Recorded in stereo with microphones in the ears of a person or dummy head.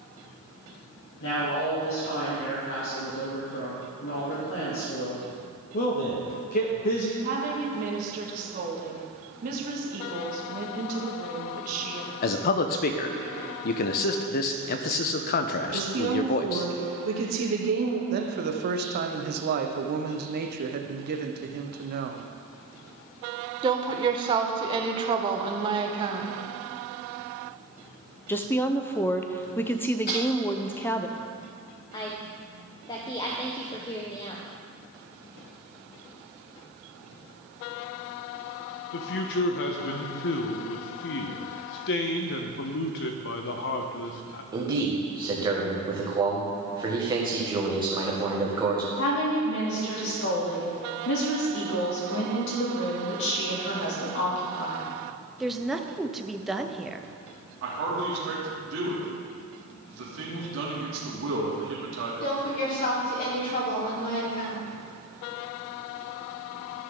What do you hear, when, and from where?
1.2 s a woman speaking: 65° left (ahead or behind), 3 m
5.7 s a man speaking: 50° left (ahead or behind), 1.7 m
7.2 s a woman speaking: 50° right (ahead or behind), 1.9 m
12.2 s a man speaking: 50° left (ahead or behind), 0.8 m
15.7 s a woman speaking: 80° right, 2.5 m
18.1 s a man speaking: 50° right (ahead or behind), 0.9 m
23.6 s a woman speaking: 25° right (ahead or behind), 0.8 m
28.3 s a woman speaking: 15° left (ahead or behind), 0.6 m
30.1 s a snare drum: 45° left (ahead or behind), 2.5 m
31.9 s a woman speaking: 25° left (ahead or behind), 0.7 m
38.9 s a man speaking: 55° left (ahead or behind), 1.0 m
44.5 s a man speaking: 20° right (ahead or behind), 1.8 m
49.0 s a woman speaking: 65° left (ahead or behind), 3 m
55.4 s a woman speaking: 5° right (ahead or behind), 0.7 m
57.6 s a man speaking: 75° right (ahead or behind), 3 m
62.2 s a woman speaking: 50° left (ahead or behind), 3.5 m